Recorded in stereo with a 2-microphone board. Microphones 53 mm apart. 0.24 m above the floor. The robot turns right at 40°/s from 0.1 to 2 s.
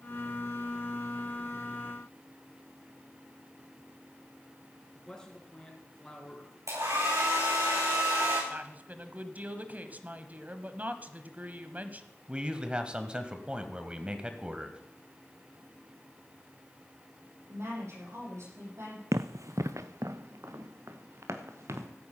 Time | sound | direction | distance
5.0 | a man speaking | 15° left (ahead or behind) | 4 m
6.7 | a hair dryer | 85° right | 7 m
8.5 | a woman speaking | 35° right (ahead or behind) | 1.1 m
12.3 | a man speaking | 20° right (ahead or behind) | 1.4 m
17.5 | a woman speaking | 60° right (ahead or behind) | 8 m
19.1 | running footsteps | 75° right (ahead or behind) | 0.7 m